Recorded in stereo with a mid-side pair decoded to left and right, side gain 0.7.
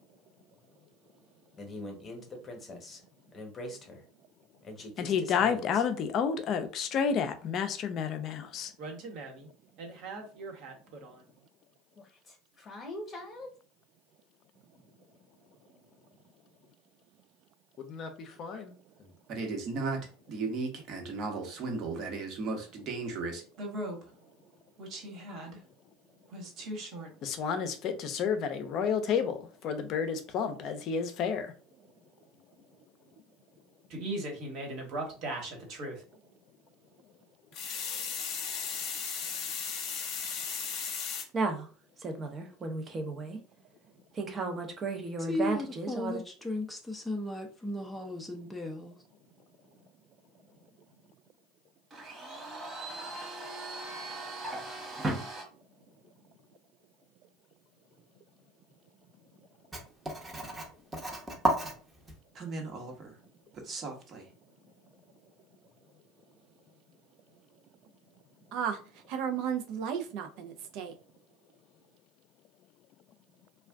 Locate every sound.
1.6 s a man speaking: 30° left, 1.0 m
5.0 s a woman speaking: 50° left, 0.5 m
8.8 s a woman speaking: 60° right, 1.1 m
11.9 s a woman speaking: 35° left, 1.0 m
17.8 s a man speaking: 50° left, 0.6 m
19.3 s a man speaking: 50° right, 1.1 m
23.6 s a woman speaking: 55° right, 1.3 m
27.2 s a man speaking: 55° left, 0.6 m
33.9 s a man speaking: 60° right, 1.3 m
37.5 s a running tap: 55° left, 0.8 m
41.3 s a woman speaking: 30° right, 0.8 m
45.2 s a woman speaking: 5° left, 0.5 m
51.9 s a blender: 25° right, 1.3 m
54.4 s a drawer: 20° right, 0.6 m
59.7 s writing: 15° right, 0.9 m
62.4 s a woman speaking: 35° right, 1.0 m
68.5 s a woman speaking: 65° right, 0.5 m